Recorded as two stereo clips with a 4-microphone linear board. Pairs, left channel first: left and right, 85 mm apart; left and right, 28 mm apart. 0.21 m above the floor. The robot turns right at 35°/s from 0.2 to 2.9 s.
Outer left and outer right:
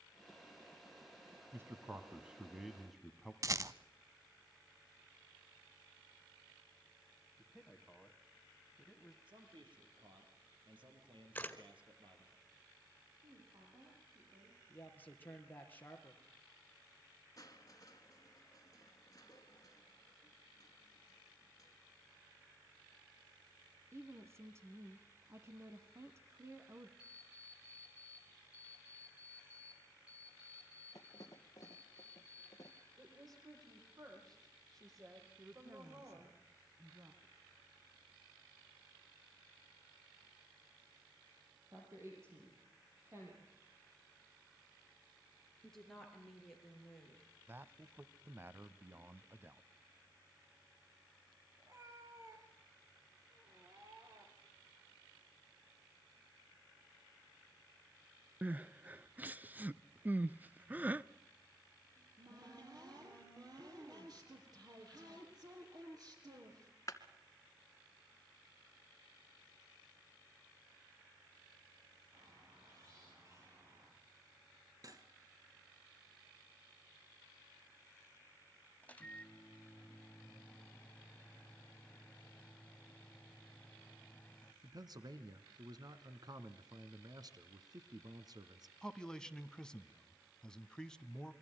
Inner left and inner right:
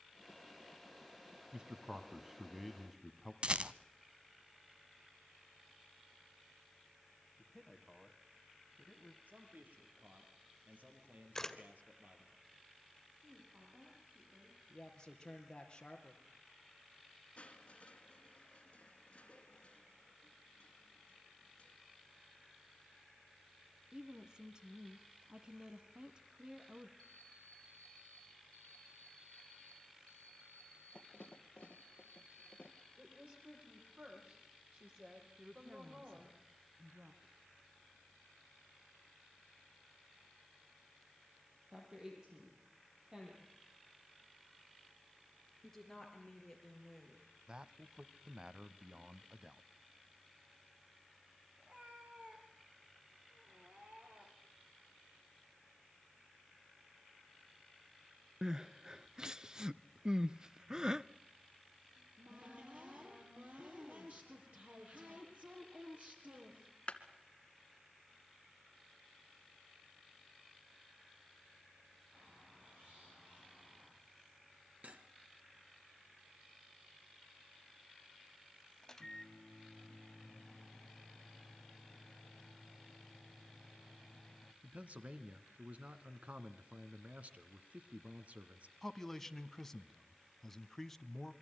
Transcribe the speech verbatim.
Mister Crawford surveyed his repulsion. The pit, I call it. If it was some fish was caught, and some claim he gasped at mud. The officer turned back sharply. Even it seemed to me, I could note a faint, clear oath. It whispered to you first, she said, from Mulholland. And dropped. Chapter eighteen. Kenneth. He did not immediately move. That will put the matter beyond a doubt. Bleistift halten. Heizung und Stift. In Pennsylvania, it was not uncommon to find a master with fifty bondservants. Population in Christendom has increased more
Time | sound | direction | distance
1.5 | a man speaking | 45° right | 1.8 m
3.4 | a rattle | 40° right (ahead or behind) | 1.0 m
7.4 | a man speaking | centre (ahead or behind) | 1.8 m
9.3 | a man speaking | 75° right (ahead or behind) | 5.5 m
11.3 | a camera shutter | 20° left (ahead or behind) | 2 m
13.2 | a woman speaking | 45° right (ahead or behind) | 8 m
14.7 | a woman speaking | 20° left (ahead or behind) | 4.5 m
17.4 | crushing | 40° left (ahead or behind) | 3 m
23.9 | a woman speaking | 35° right (ahead or behind) | 1.9 m
27.0 | an alarm clock | 45° left (ahead or behind) | 2.5 m
33.0 | a woman speaking | 50° right (ahead or behind) | 8.5 m
35.4 | a woman speaking | 35° right (ahead or behind) | 2.0 m
41.7 | a woman speaking | 30° right (ahead or behind) | 5.5 m
45.6 | a woman speaking | 5° left (ahead or behind) | 5 m
47.5 | a man speaking | 25° right (ahead or behind) | 1.1 m
51.6 | a cat meowing | 40° right (ahead or behind) | 6.5 m
58.4 | crying | 20° right (ahead or behind) | 0.6 m
62.0 | a cupboard door | 50° right (ahead or behind) | 5.5 m
66.9 | a clap | 35° left (ahead or behind) | 2.5 m
72.1 | a squeak | 40° right (ahead or behind) | 7 m
74.8 | cutlery clinking | 45° right (ahead or behind) | 2.0 m
78.8 | a microwave | 20° left (ahead or behind) | 0.9 m
84.6 | a man speaking | 50° right (ahead or behind) | 1.9 m
88.8 | a man speaking | 10° left (ahead or behind) | 1.3 m